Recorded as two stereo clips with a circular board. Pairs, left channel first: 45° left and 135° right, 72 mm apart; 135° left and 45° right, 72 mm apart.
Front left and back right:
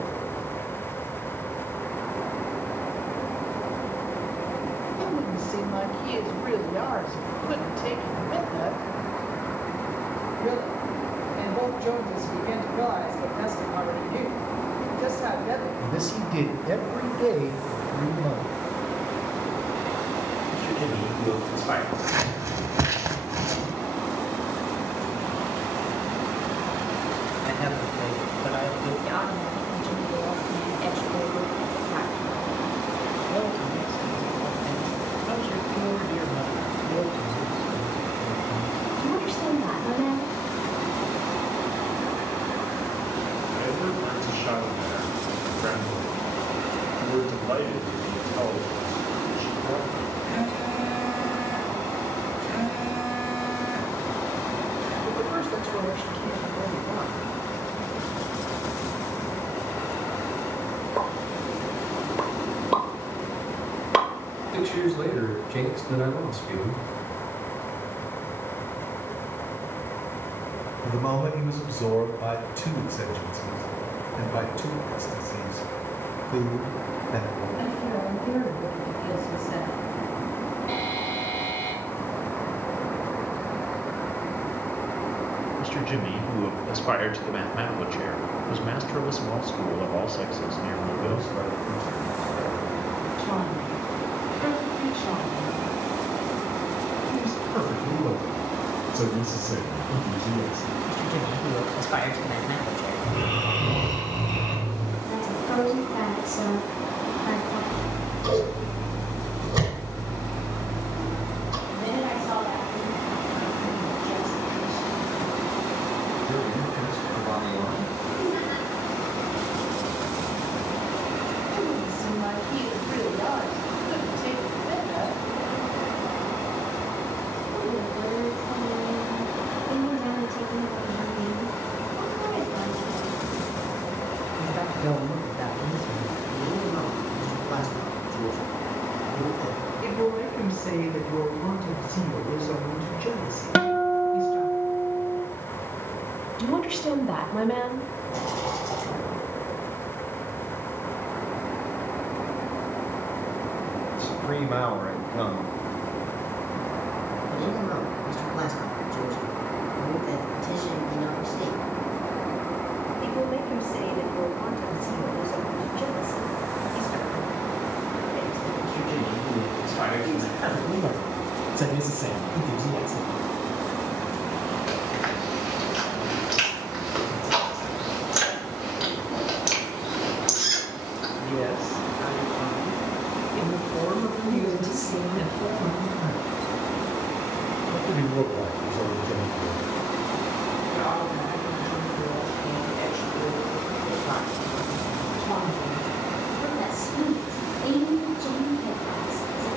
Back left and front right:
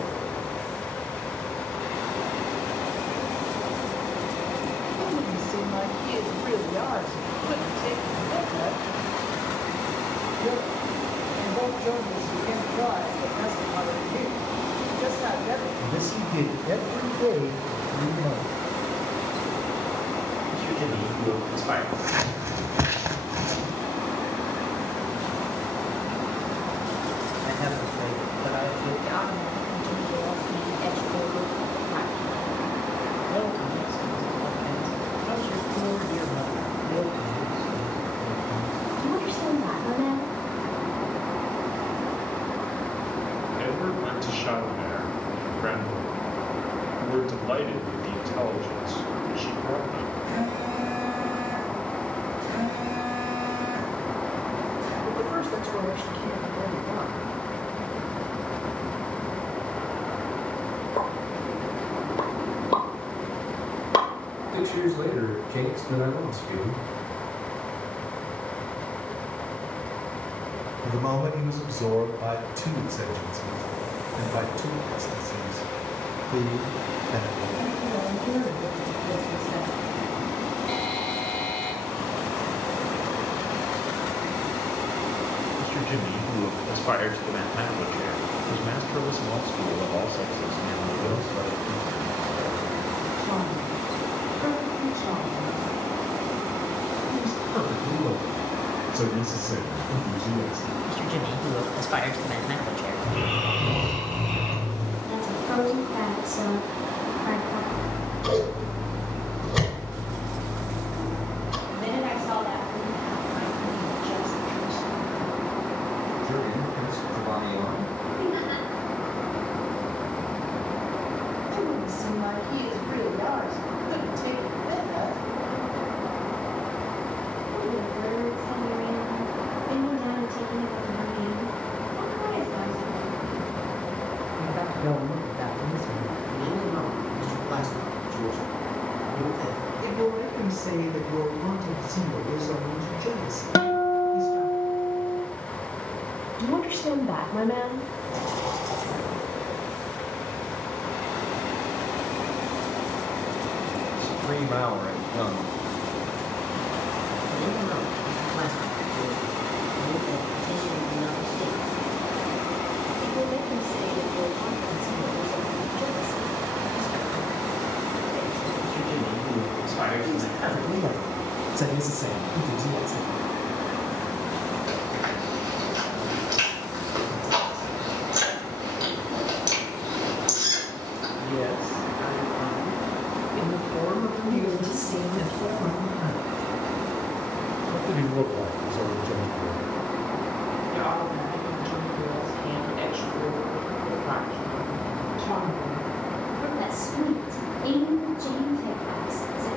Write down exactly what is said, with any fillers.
Doesn't seem like he is really ours. He couldn't take him with us. Yep. And both Jonas began to realize that Nestor already knew just how deadly. This he did every day for three months. Mister Jimmy, you will conspire. I have to say, but I do. The automatic Jimmy Dale's and extra order fraction. Welcome, next thing. How's your poor dear mother? Welcome. Do you understand that, my man? Edward went to Chalamet, Grandmother, who were delighted with the intelligence which she brought them. But the first exploration came from Obi-Wan. Six years later, Jake stood on Mossfield. For the moment, he was absorbed by two exigencies, and by two ecstasies, food and food. Mister Jimmy, who aspired to the mathematical chair, was master of a small school of all sexes near Mobile. Charming. Perfectly charming. He was perfectly lovely. So Lisa said, enthusiastic. Mister Jimmy, who aspired to the mathematical chair. That's a frozen fact, sir. Hard copy. The minute I saw that food, my brain just finished. Your interest for bottom line? It doesn't seem like he is really ours. He couldn't take it with us. Go and look at that lizard. No, no, this is last time, George. It will make him say that your wanted zeal is owing to jealousy. He's trying. Do you understand that, my man? Supreme hour had come. No, no, no, this is last time, George. Note that petition do not mistake. It will make him say that your wanted zeal is owing to jealousy. He's trying. Mister Jimmy, who aspired to the perfectly lovely, said Missus Sam, enthusiastically. Yes, I come in the form of the music scene and full on the night. What did he look like, his old Jimmy Dale? The automatic Jimmy Dale and extra fraction. From that sweet, alien Jimmy Dale.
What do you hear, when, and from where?
5.0 s a woman speaking: 85° left, 0.9 m
10.4 s a woman speaking: 90° right, 1.8 m
15.8 s a man speaking: 70° right, 1.0 m
20.5 s a man speaking: 15° left, 1.7 m
21.9 s scissors: 95° right, 0.6 m
27.4 s a man speaking: 15° right, 1.4 m
29.0 s a woman speaking: 150° left, 0.9 m
33.3 s a man speaking: 100° left, 1.0 m
36.8 s a man speaking: 55° right, 4 m
39.0 s a woman speaking: 65° right, 1.0 m
43.6 s a man speaking: 140° right, 1.5 m
50.2 s a phone buzzing: 50° right, 3.5 m
55.0 s a woman speaking: 85° right, 0.9 m
61.0 s a pop: 145° left, 1.3 m
64.5 s a man speaking: 40° right, 2.5 m
70.8 s a man speaking: 5° right, 1.5 m
77.6 s a woman speaking: 100° left, 4.5 m
80.7 s a buzzer: 70° left, 1.3 m
85.6 s a man speaking: 105° left, 0.9 m
91.0 s a man speaking: 75° right, 1.6 m
93.2 s a woman speaking: 25° right, 2.5 m
97.1 s a man speaking: 100° right, 1.4 m
100.9 s a man speaking: 60° left, 1.1 m
103.0 s snoring: 45° left, 2.5 m
105.1 s a woman speaking: 35° left, 2.5 m
107.7 s scissors: 135° right, 2 m
111.7 s a woman speaking: 125° right, 2 m
116.2 s a man speaking: 70° right, 3 m
118.2 s laughter: 15° left, 2 m
121.5 s a woman speaking: 65° right, 2.5 m
127.5 s a woman speaking: 110° right, 4 m
134.4 s a man speaking: 65° right, 1.2 m
136.3 s a man speaking: 30° left, 3 m
139.8 s a woman speaking: 20° right, 2 m
143.6 s a guitar: 120° left, 0.6 m
146.4 s a woman speaking: 115° left, 1.1 m
148.1 s a rattle: 90° left, 4 m
153.9 s a man speaking: 90° left, 1.0 m
157.3 s a man speaking: 55° left, 3.5 m
163.0 s a woman speaking: straight ahead, 1.6 m
168.6 s a man speaking: 50° left, 2 m
170.1 s a man speaking: 75° right, 1.4 m
174.7 s chewing: 55° right, 4 m
181.2 s a woman speaking: 120° left, 1.2 m
184.3 s a woman speaking: 115° right, 4.5 m
187.7 s a man speaking: 10° left, 1.2 m
190.7 s a woman speaking: 30° left, 3.5 m
195.2 s a woman speaking: 35° left, 4 m
196.6 s a woman speaking: 85° left, 4 m